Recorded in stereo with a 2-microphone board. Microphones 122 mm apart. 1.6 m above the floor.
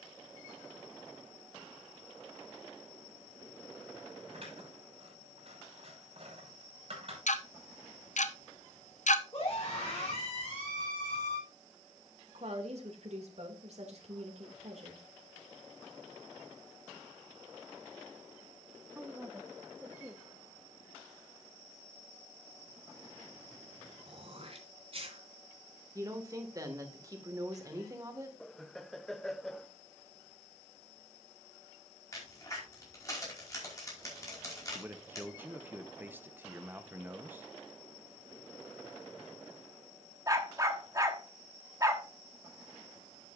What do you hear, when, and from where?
4.3 s scissors: 50° right (ahead or behind), 6.5 m
7.3 s ticking: 75° left (ahead or behind), 0.9 m
9.3 s a scream: 45° left (ahead or behind), 4.5 m
12.3 s a woman speaking: 60° right (ahead or behind), 2.5 m
18.9 s a woman speaking: 15° right (ahead or behind), 0.8 m
24.1 s throat clearing: 50° right (ahead or behind), 2.5 m
25.9 s a woman speaking: 30° right (ahead or behind), 2 m
28.4 s laughter: centre (ahead or behind), 0.8 m
32.1 s a crack: 30° left (ahead or behind), 5 m
34.7 s a man speaking: 15° right (ahead or behind), 1.0 m
40.3 s a dog barking: 30° right (ahead or behind), 1.3 m